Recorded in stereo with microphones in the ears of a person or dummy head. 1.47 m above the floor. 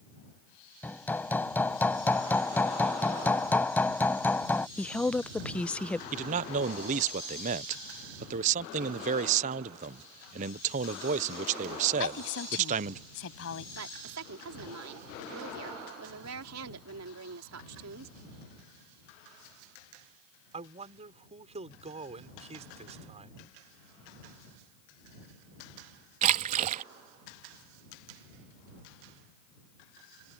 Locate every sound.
0.8 s hammering: 10° left (ahead or behind)
4.8 s a woman speaking: 10° left (ahead or behind)
6.1 s a man speaking: 40° right (ahead or behind)
12.0 s a woman speaking: 75° left (ahead or behind)
13.8 s a woman speaking: 80° right
20.5 s a man speaking: 30° right (ahead or behind)
26.2 s a splash: 25° right (ahead or behind)